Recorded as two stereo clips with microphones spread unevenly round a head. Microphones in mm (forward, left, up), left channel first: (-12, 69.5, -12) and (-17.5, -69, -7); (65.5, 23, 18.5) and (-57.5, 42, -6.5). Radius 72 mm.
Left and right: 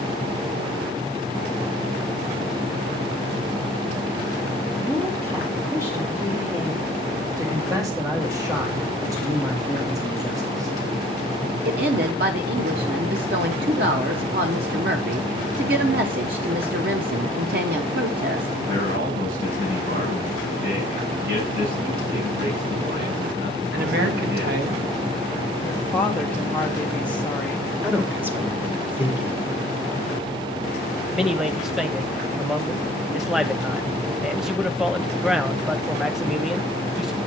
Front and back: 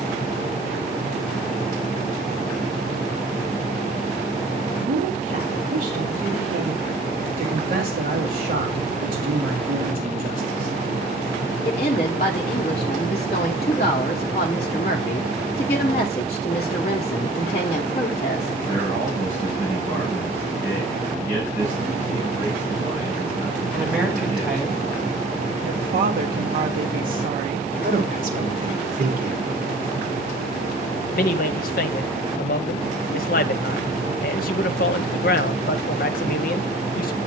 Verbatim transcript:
To confess that I was shocked to do my parents injustice. It ended by the Englishman bestowing two dollars upon Mister Murphy to get a message to Mister Remsen containing a protest. There are almost as many cardinals today, yet this needs to embrace the life. An American type. Your father can hardly be sorry. I don't ask for thank you. Minnie waved his finger. A moment, his life had gone, and she would have fallen to the ground but for Maximilian, who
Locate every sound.
4.7 s a woman speaking: 160° right, 2.5 m
7.4 s a man speaking: 160° right, 2 m
11.7 s a woman speaking: 60° right, 0.8 m
18.6 s a man speaking: 80° right, 7 m
23.7 s a woman speaking: 105° right, 1.6 m
25.6 s a woman speaking: 170° left, 0.7 m
27.8 s a man speaking: 170° right, 2 m
31.1 s a man speaking: 5° right, 0.7 m